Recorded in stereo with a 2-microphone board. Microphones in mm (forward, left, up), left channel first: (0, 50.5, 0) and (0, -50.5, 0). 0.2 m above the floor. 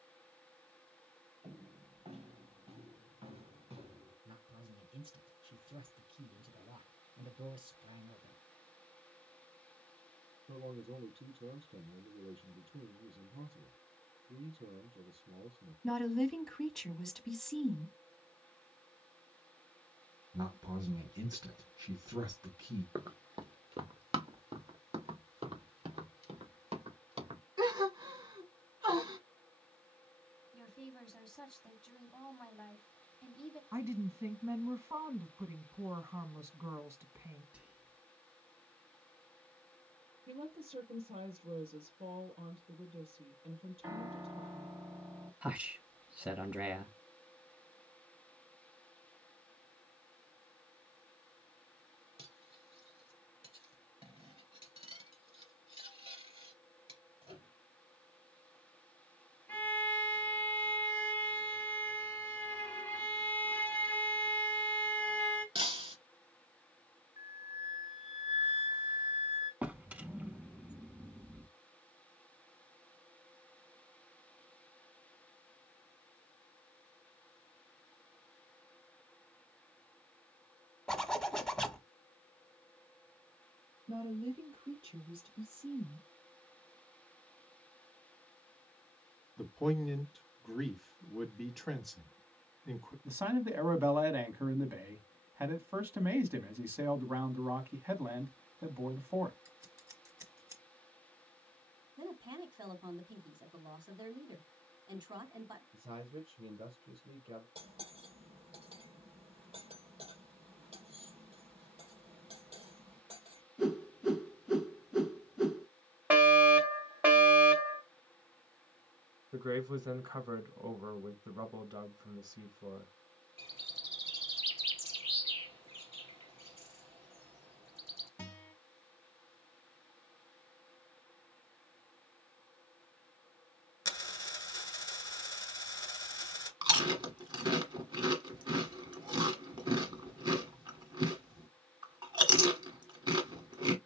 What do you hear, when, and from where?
1.4 s footsteps: 85° right, 2 m; by 4.2 s 90° right, 3.5 m
4.2 s a man speaking: 65° right (ahead or behind), 3.5 m
10.5 s a man speaking: 70° right (ahead or behind), 3.5 m
15.8 s a woman speaking: 5° left (ahead or behind), 1.2 m
20.3 s a man speaking: 45° right (ahead or behind), 2 m
22.9 s running footsteps: 40° right (ahead or behind), 0.9 m; by 27.4 s 85° right, 3 m
27.6 s a gasp: 45° right (ahead or behind), 1.3 m
30.5 s a woman speaking: 5° left (ahead or behind), 1.5 m
33.7 s a woman speaking: 25° right (ahead or behind), 1.3 m
37.5 s whispering: 15° right (ahead or behind), 1.1 m
40.3 s a woman speaking: 70° right (ahead or behind), 4 m
43.8 s a piano: 30° right (ahead or behind), 1.1 m
45.4 s a man speaking: 15° right (ahead or behind), 1.1 m
52.2 s cutlery clinking: 70° right (ahead or behind), 2 m
57.2 s a microwave: 70° right (ahead or behind), 2.5 m
59.5 s a violin: 20° left (ahead or behind), 1.5 m
65.5 s breaking glass: 65° right (ahead or behind), 1.8 m
67.2 s a flute: 55° right (ahead or behind), 2.5 m
69.6 s a drawer: 15° right (ahead or behind), 0.6 m
80.9 s a zipper: 5° left (ahead or behind), 1.1 m
83.9 s a woman speaking: 65° right (ahead or behind), 2 m
89.4 s a man speaking: centre (ahead or behind), 1.0 m
93.0 s a man speaking: 25° right (ahead or behind), 1.1 m
99.5 s scissors: 30° right (ahead or behind), 1.4 m
102.0 s a woman speaking: 45° right (ahead or behind), 1.3 m
105.7 s a man speaking: 60° right (ahead or behind), 3.5 m
107.5 s cutlery clinking: 80° right, 3.5 m
113.6 s a whoosh: 5° right (ahead or behind), 0.9 m
116.1 s a fire alarm: 20° right (ahead or behind), 2.0 m
119.3 s a man speaking: 40° right (ahead or behind), 1.4 m
123.4 s a bird: 70° right (ahead or behind), 2.0 m
128.2 s a guitar: 25° left (ahead or behind), 1.8 m
133.8 s a dropped coin: 35° left (ahead or behind), 1.1 m
136.6 s chewing: 50° right (ahead or behind), 1.5 m